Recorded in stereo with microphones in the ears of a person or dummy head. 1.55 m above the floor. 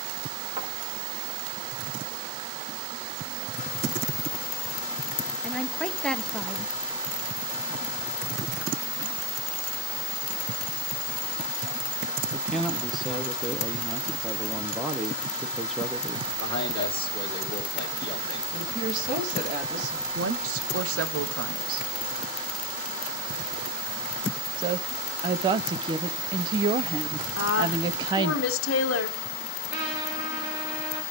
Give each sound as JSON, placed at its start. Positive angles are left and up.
{"t": 0.6, "sound": "a thud", "side_deg": -30, "distance_m": 2.5}
{"t": 5.4, "sound": "a woman speaking", "side_deg": 5, "distance_m": 0.9}
{"t": 12.3, "sound": "a man speaking", "side_deg": 0, "distance_m": 0.6}
{"t": 16.4, "sound": "a man speaking", "side_deg": 25, "distance_m": 1.4}
{"t": 18.5, "sound": "a woman speaking", "side_deg": -45, "distance_m": 4.0}
{"t": 20.1, "sound": "a woman speaking", "side_deg": -80, "distance_m": 1.1}
{"t": 24.6, "sound": "a woman speaking", "side_deg": -25, "distance_m": 0.6}
{"t": 27.4, "sound": "a woman speaking", "side_deg": 80, "distance_m": 1.2}
{"t": 29.7, "sound": "a trumpet", "side_deg": -20, "distance_m": 6.5}